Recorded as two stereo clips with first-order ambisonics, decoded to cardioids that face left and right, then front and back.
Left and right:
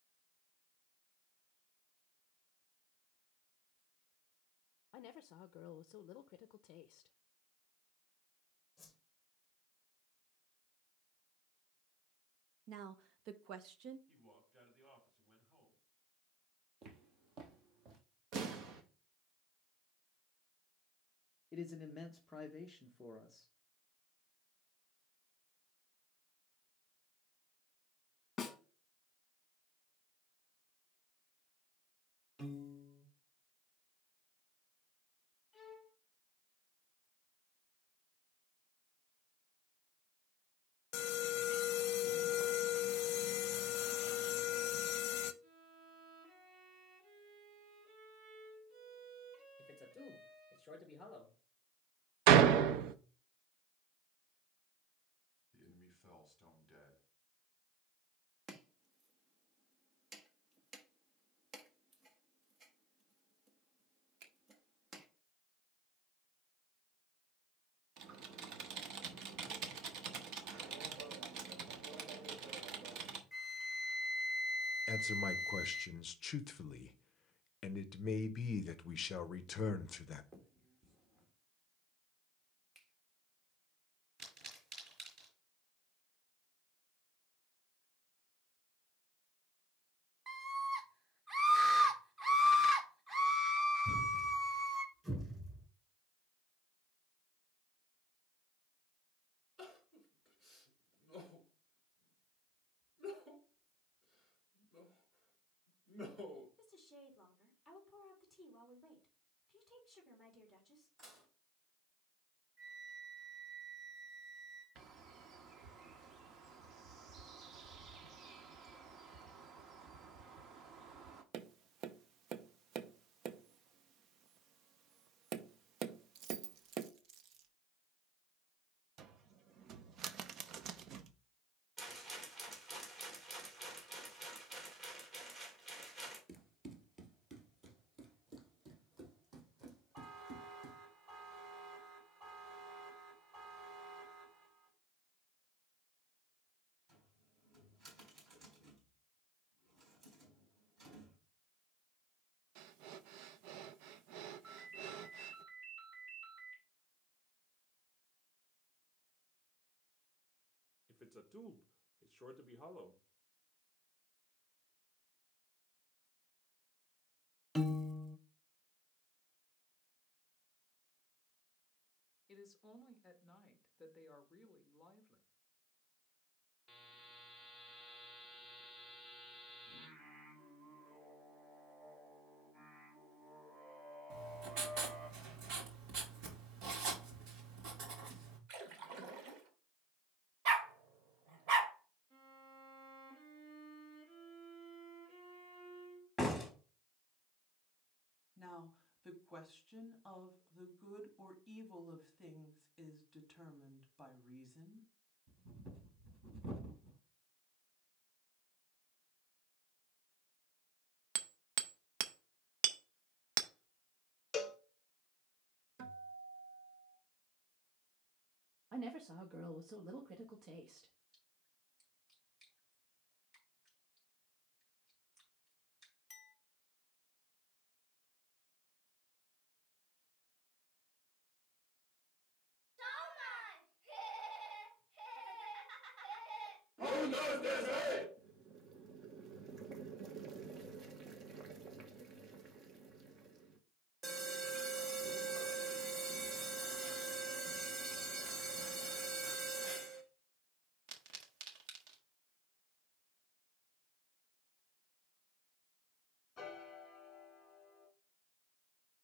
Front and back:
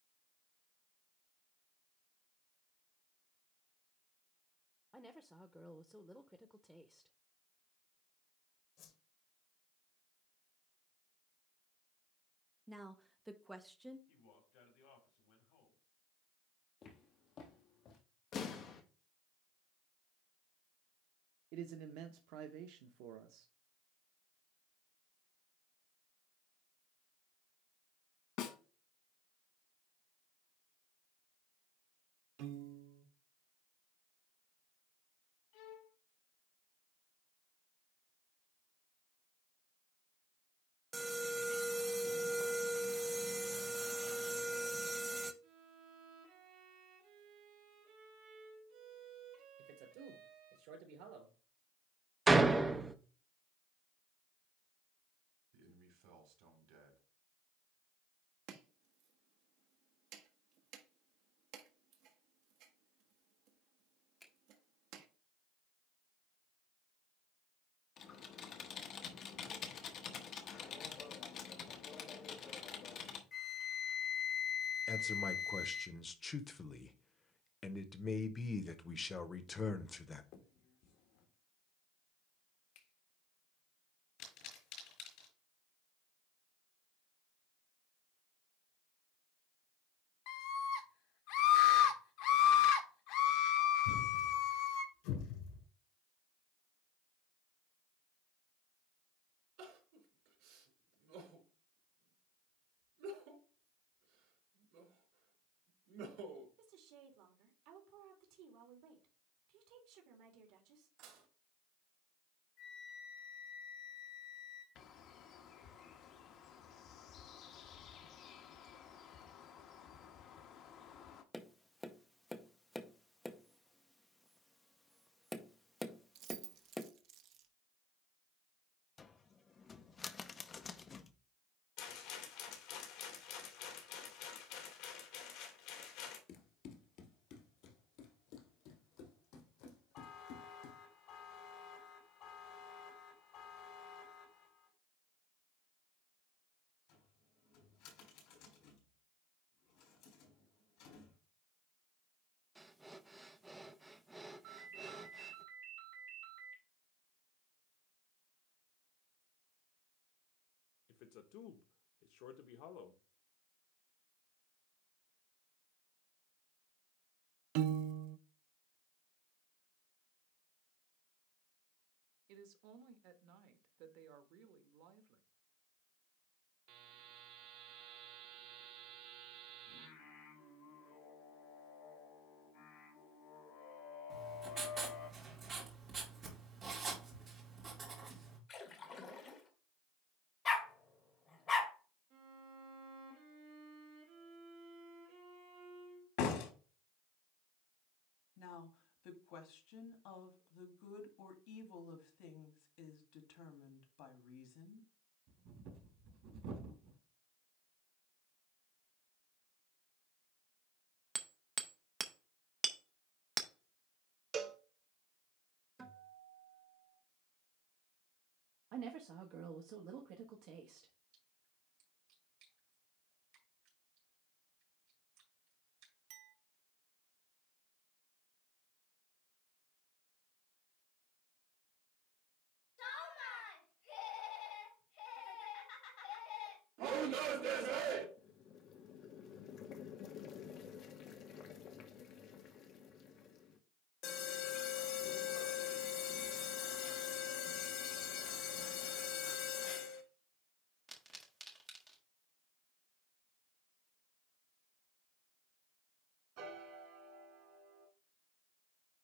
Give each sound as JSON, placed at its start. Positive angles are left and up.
{"t": 4.9, "sound": "a woman speaking", "azimuth_deg": 90, "distance_m": 0.5}
{"t": 8.8, "sound": "a whoosh", "azimuth_deg": 20, "distance_m": 1.0}
{"t": 12.7, "sound": "a woman speaking", "azimuth_deg": -100, "distance_m": 0.9}
{"t": 14.1, "sound": "a man speaking", "azimuth_deg": -10, "distance_m": 3.5}
{"t": 16.8, "sound": "footsteps", "azimuth_deg": -50, "distance_m": 1.6}
{"t": 18.3, "sound": "an explosion", "azimuth_deg": -55, "distance_m": 1.3}
{"t": 21.5, "sound": "a man speaking", "azimuth_deg": 170, "distance_m": 0.8}
{"t": 28.4, "sound": "a snare drum", "azimuth_deg": 25, "distance_m": 1.1}
{"t": 32.4, "sound": "a piano", "azimuth_deg": -170, "distance_m": 2.0}
{"t": 35.5, "sound": "a violin", "azimuth_deg": 10, "distance_m": 0.9}
{"t": 40.9, "sound": "an alarm", "azimuth_deg": 100, "distance_m": 0.6}
{"t": 45.4, "sound": "a violin", "azimuth_deg": -145, "distance_m": 2.0}
{"t": 49.6, "sound": "a man speaking", "azimuth_deg": 165, "distance_m": 3.5}
{"t": 52.3, "sound": "a door slam", "azimuth_deg": -100, "distance_m": 0.6}
{"t": 55.5, "sound": "a man speaking", "azimuth_deg": 175, "distance_m": 3.5}
{"t": 58.5, "sound": "chopping", "azimuth_deg": -155, "distance_m": 1.4}
{"t": 64.2, "sound": "a finger snap", "azimuth_deg": -85, "distance_m": 1.7}
{"t": 68.0, "sound": "typing on a keyboard", "azimuth_deg": -55, "distance_m": 1.2}
{"t": 73.3, "sound": "a flute", "azimuth_deg": 20, "distance_m": 0.6}
{"t": 74.9, "sound": "a man speaking", "azimuth_deg": 60, "distance_m": 0.7}
{"t": 80.3, "sound": "a finger snap", "azimuth_deg": -15, "distance_m": 1.6}
{"t": 84.2, "sound": "a pop", "azimuth_deg": -35, "distance_m": 5.5}
{"t": 90.3, "sound": "a scream", "azimuth_deg": -15, "distance_m": 1.4}
{"t": 93.8, "sound": "a thud", "azimuth_deg": -5, "distance_m": 4.5}
{"t": 99.6, "sound": "crying", "azimuth_deg": -170, "distance_m": 4.5}
{"t": 106.6, "sound": "a woman speaking", "azimuth_deg": -175, "distance_m": 2.5}
{"t": 111.0, "sound": "dishes clattering", "azimuth_deg": -160, "distance_m": 3.0}
{"t": 112.6, "sound": "a flute", "azimuth_deg": -35, "distance_m": 5.5}
{"t": 114.8, "sound": "a bird", "azimuth_deg": -40, "distance_m": 0.9}
{"t": 121.3, "sound": "tapping", "azimuth_deg": -85, "distance_m": 0.7}
{"t": 126.2, "sound": "keys jangling", "azimuth_deg": -135, "distance_m": 0.7}
{"t": 129.0, "sound": "a cupboard door", "azimuth_deg": -60, "distance_m": 0.6}
{"t": 131.8, "sound": "a rattle", "azimuth_deg": -20, "distance_m": 2.5}
{"t": 136.3, "sound": "running footsteps", "azimuth_deg": -10, "distance_m": 1.3}
{"t": 139.9, "sound": "a buzzer", "azimuth_deg": -45, "distance_m": 3.5}
{"t": 146.9, "sound": "a cupboard door", "azimuth_deg": -25, "distance_m": 4.5}
{"t": 152.6, "sound": "breathing", "azimuth_deg": -100, "distance_m": 0.5}
{"t": 154.4, "sound": "a ringtone", "azimuth_deg": -155, "distance_m": 4.0}
{"t": 160.9, "sound": "a man speaking", "azimuth_deg": -5, "distance_m": 0.9}
{"t": 167.6, "sound": "a piano", "azimuth_deg": -175, "distance_m": 0.5}
{"t": 172.3, "sound": "a woman speaking", "azimuth_deg": 170, "distance_m": 1.2}
{"t": 176.7, "sound": "a buzzer", "azimuth_deg": -175, "distance_m": 1.4}
{"t": 179.7, "sound": "singing", "azimuth_deg": -15, "distance_m": 4.5}
{"t": 184.1, "sound": "writing", "azimuth_deg": -115, "distance_m": 2.5}
{"t": 188.5, "sound": "a splash", "azimuth_deg": -65, "distance_m": 1.7}
{"t": 190.4, "sound": "a dog barking", "azimuth_deg": -70, "distance_m": 1.8}
{"t": 192.1, "sound": "a violin", "azimuth_deg": -150, "distance_m": 3.0}
{"t": 196.2, "sound": "a door slam", "azimuth_deg": 0, "distance_m": 1.8}
{"t": 198.4, "sound": "a woman speaking", "azimuth_deg": 0, "distance_m": 2.0}
{"t": 205.3, "sound": "breathing", "azimuth_deg": -150, "distance_m": 4.0}
{"t": 211.2, "sound": "hammering", "azimuth_deg": -110, "distance_m": 0.7}
{"t": 214.3, "sound": "a cowbell", "azimuth_deg": 140, "distance_m": 0.8}
{"t": 215.8, "sound": "a guitar", "azimuth_deg": -110, "distance_m": 1.5}
{"t": 218.7, "sound": "a woman speaking", "azimuth_deg": -150, "distance_m": 1.0}
{"t": 221.1, "sound": "a splash", "azimuth_deg": -165, "distance_m": 3.5}
{"t": 226.1, "sound": "a clink", "azimuth_deg": 160, "distance_m": 1.3}
{"t": 232.8, "sound": "laughter", "azimuth_deg": -35, "distance_m": 5.0}
{"t": 236.8, "sound": "a shout", "azimuth_deg": -160, "distance_m": 2.0}
{"t": 238.2, "sound": "boiling", "azimuth_deg": -40, "distance_m": 1.1}
{"t": 244.0, "sound": "an alarm", "azimuth_deg": -25, "distance_m": 2.5}
{"t": 250.9, "sound": "a pop", "azimuth_deg": -100, "distance_m": 1.6}
{"t": 256.4, "sound": "a piano", "azimuth_deg": 155, "distance_m": 1.8}